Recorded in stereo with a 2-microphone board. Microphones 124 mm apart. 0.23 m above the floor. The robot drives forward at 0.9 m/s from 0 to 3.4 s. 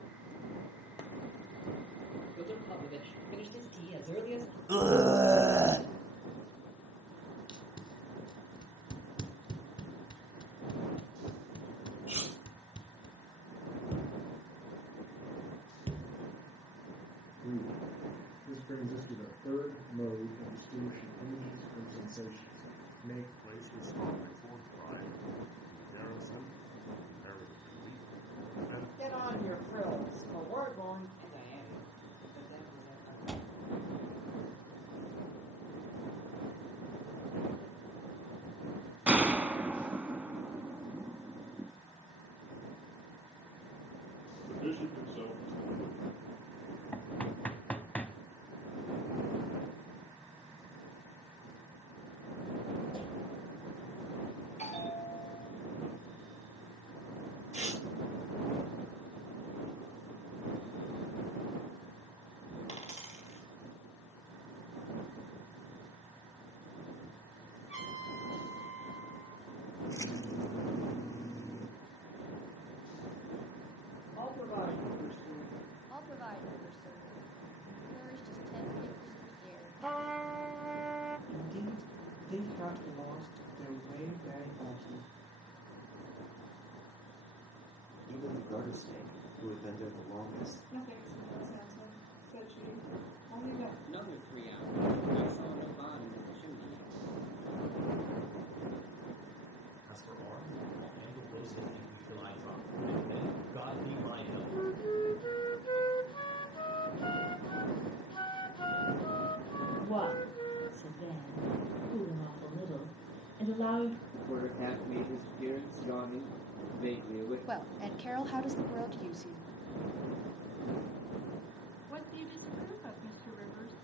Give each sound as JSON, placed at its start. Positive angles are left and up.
{"t": 2.4, "sound": "a man speaking", "side_deg": 55, "distance_m": 6.5}
{"t": 4.7, "sound": "a scream", "side_deg": -20, "distance_m": 1.3}
{"t": 7.5, "sound": "tape being pulled", "side_deg": 45, "distance_m": 1.8}
{"t": 12.1, "sound": "cutlery clinking", "side_deg": 65, "distance_m": 3.5}
{"t": 13.9, "sound": "a thud", "side_deg": -50, "distance_m": 0.8}
{"t": 17.4, "sound": "a man speaking", "side_deg": 30, "distance_m": 3.5}
{"t": 23.3, "sound": "a man speaking", "side_deg": 30, "distance_m": 1.1}
{"t": 29.0, "sound": "a woman speaking", "side_deg": 80, "distance_m": 8.5}
{"t": 31.2, "sound": "a man speaking", "side_deg": 75, "distance_m": 6.5}
{"t": 33.3, "sound": "a door slam", "side_deg": -5, "distance_m": 1.6}
{"t": 39.1, "sound": "a gunshot", "side_deg": -10, "distance_m": 0.6}
{"t": 44.4, "sound": "a man speaking", "side_deg": 80, "distance_m": 8.0}
{"t": 46.9, "sound": "knocking", "side_deg": 10, "distance_m": 1.0}
{"t": 52.9, "sound": "a door slam", "side_deg": 40, "distance_m": 7.0}
{"t": 54.6, "sound": "a bell", "side_deg": 85, "distance_m": 9.0}
{"t": 57.5, "sound": "tearing paper", "side_deg": 80, "distance_m": 8.5}
{"t": 62.7, "sound": "a dropped coin", "side_deg": 75, "distance_m": 3.0}
{"t": 67.7, "sound": "a trumpet", "side_deg": 85, "distance_m": 8.5}
{"t": 69.9, "sound": "a splash", "side_deg": 25, "distance_m": 1.3}
{"t": 74.2, "sound": "a woman speaking", "side_deg": 80, "distance_m": 8.5}
{"t": 75.9, "sound": "a woman speaking", "side_deg": 0, "distance_m": 1.1}
{"t": 79.8, "sound": "a trumpet", "side_deg": -5, "distance_m": 0.6}
{"t": 81.3, "sound": "a man speaking", "side_deg": 55, "distance_m": 7.5}
{"t": 88.1, "sound": "a man speaking", "side_deg": 80, "distance_m": 7.5}
{"t": 90.7, "sound": "a woman speaking", "side_deg": 75, "distance_m": 7.5}
{"t": 93.9, "sound": "a man speaking", "side_deg": 70, "distance_m": 2.5}
{"t": 99.9, "sound": "a man speaking", "side_deg": -25, "distance_m": 2.5}
{"t": 104.5, "sound": "a flute", "side_deg": 45, "distance_m": 0.6}
{"t": 109.7, "sound": "a woman speaking", "side_deg": 65, "distance_m": 5.0}
{"t": 114.1, "sound": "a man speaking", "side_deg": 85, "distance_m": 9.0}
{"t": 117.5, "sound": "a woman speaking", "side_deg": -5, "distance_m": 1.3}
{"t": 121.9, "sound": "a woman speaking", "side_deg": 15, "distance_m": 1.7}